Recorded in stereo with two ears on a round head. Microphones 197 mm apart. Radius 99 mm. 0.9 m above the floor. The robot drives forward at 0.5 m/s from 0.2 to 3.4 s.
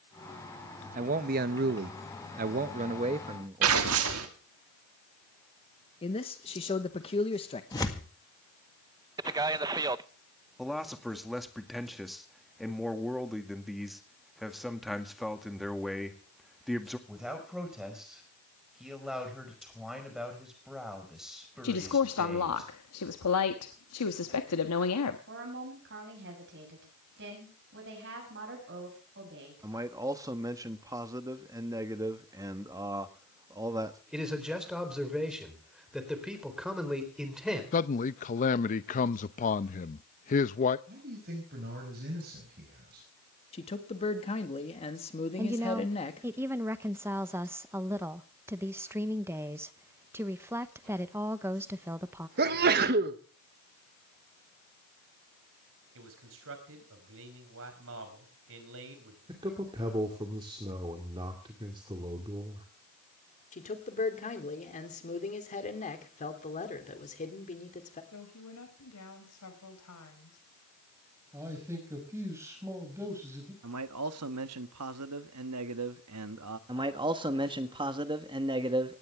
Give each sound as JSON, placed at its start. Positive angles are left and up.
{"t": 0.9, "sound": "a man speaking", "side_deg": -35, "distance_m": 0.7}
{"t": 3.6, "sound": "tearing paper", "side_deg": -70, "distance_m": 2.0}
{"t": 6.0, "sound": "a man speaking", "side_deg": 25, "distance_m": 1.0}
{"t": 7.7, "sound": "tearing paper", "side_deg": 20, "distance_m": 1.7}
{"t": 9.2, "sound": "a man speaking", "side_deg": -20, "distance_m": 0.6}
{"t": 10.6, "sound": "a man speaking", "side_deg": 0, "distance_m": 2.0}
{"t": 17.1, "sound": "a man speaking", "side_deg": 0, "distance_m": 5.0}
{"t": 21.6, "sound": "a woman speaking", "side_deg": 80, "distance_m": 1.1}
{"t": 25.3, "sound": "a woman speaking", "side_deg": -55, "distance_m": 7.0}
{"t": 29.6, "sound": "a man speaking", "side_deg": -15, "distance_m": 1.2}
{"t": 34.1, "sound": "a man speaking", "side_deg": -5, "distance_m": 4.0}
{"t": 37.7, "sound": "a man speaking", "side_deg": 35, "distance_m": 0.5}
{"t": 40.9, "sound": "a man speaking", "side_deg": -45, "distance_m": 4.5}
{"t": 43.5, "sound": "a man speaking", "side_deg": 25, "distance_m": 1.6}
{"t": 45.4, "sound": "a woman speaking", "side_deg": -10, "distance_m": 0.8}
{"t": 52.4, "sound": "a sneeze", "side_deg": -45, "distance_m": 1.1}
{"t": 56.0, "sound": "a man speaking", "side_deg": -70, "distance_m": 4.5}
{"t": 59.3, "sound": "a man speaking", "side_deg": -20, "distance_m": 2.0}
{"t": 63.5, "sound": "a man speaking", "side_deg": 35, "distance_m": 3.0}
{"t": 68.1, "sound": "a woman speaking", "side_deg": 80, "distance_m": 6.0}
{"t": 71.3, "sound": "a man speaking", "side_deg": -10, "distance_m": 6.0}
{"t": 73.6, "sound": "a man speaking", "side_deg": -80, "distance_m": 1.1}
{"t": 76.7, "sound": "a man speaking", "side_deg": -25, "distance_m": 1.5}